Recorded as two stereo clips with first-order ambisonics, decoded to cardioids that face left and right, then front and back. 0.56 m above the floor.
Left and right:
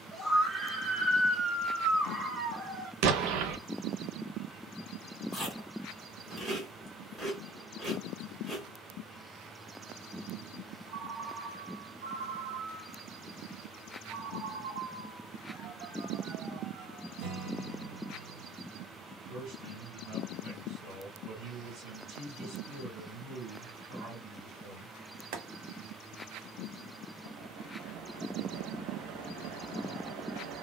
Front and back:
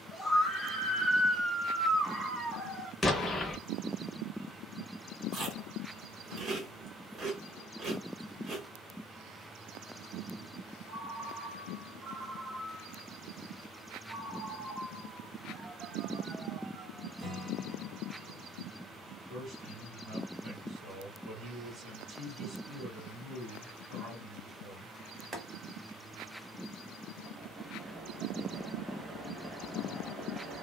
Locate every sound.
0.1 s a scream: 5° left, 1.1 m; by 2.9 s 115° right, 1.5 m
3.0 s an explosion: 75° right, 0.5 m
5.3 s chewing: 160° right, 1.3 m
10.9 s a ringtone: 115° right, 1.3 m
17.2 s a guitar: 100° right, 1.1 m
19.3 s a man speaking: 100° right, 1.7 m
25.3 s boiling: 105° right, 0.6 m